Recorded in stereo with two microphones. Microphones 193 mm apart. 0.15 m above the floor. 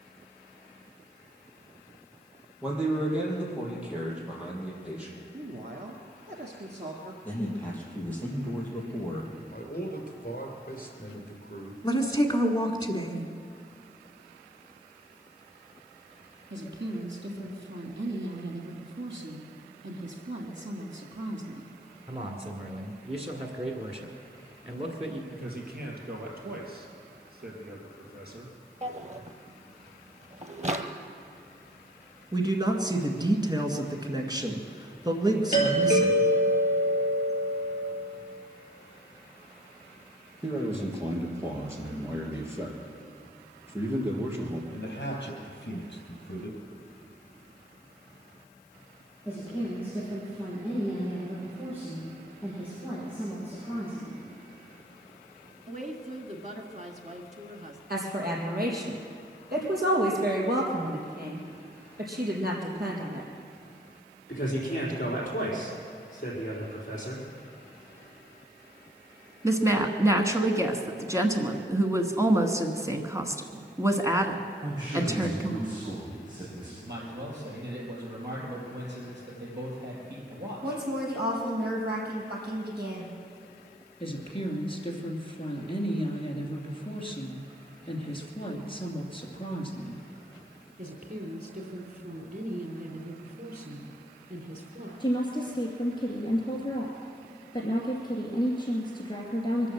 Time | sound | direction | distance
2.6 | a man speaking | 5° right (ahead or behind) | 4.5 m
5.3 | a man speaking | 60° right (ahead or behind) | 1.9 m
7.2 | a man speaking | 10° left (ahead or behind) | 4.5 m
9.5 | a man speaking | 50° left (ahead or behind) | 3 m
11.8 | a woman speaking | 20° left (ahead or behind) | 1.4 m
16.5 | a woman speaking | 70° right (ahead or behind) | 3.5 m
22.1 | a man speaking | 30° right (ahead or behind) | 1.9 m
25.3 | a man speaking | 55° right (ahead or behind) | 3.5 m
28.8 | a drawer | 35° right (ahead or behind) | 1.2 m
32.3 | a man speaking | 20° right (ahead or behind) | 1.9 m
35.5 | a doorbell | 35° left (ahead or behind) | 4 m
40.4 | a man speaking | 15° right (ahead or behind) | 3 m
44.7 | a man speaking | 60° left (ahead or behind) | 3.5 m
49.2 | a woman speaking | 10° right (ahead or behind) | 6.5 m
55.7 | a woman speaking | 40° right (ahead or behind) | 1.7 m
57.9 | a woman speaking | 50° right (ahead or behind) | 4 m
64.3 | a man speaking | 45° left (ahead or behind) | 5.5 m
69.4 | a woman speaking | 15° right (ahead or behind) | 1.2 m
74.6 | a man speaking | 25° right (ahead or behind) | 7 m
76.8 | a man speaking | 60° right (ahead or behind) | 4 m
80.6 | a woman speaking | 55° right (ahead or behind) | 5 m
84.0 | a woman speaking | 30° left (ahead or behind) | 2.5 m
90.8 | a woman speaking | 50° right (ahead or behind) | 3 m
95.0 | a woman speaking | 25° left (ahead or behind) | 2 m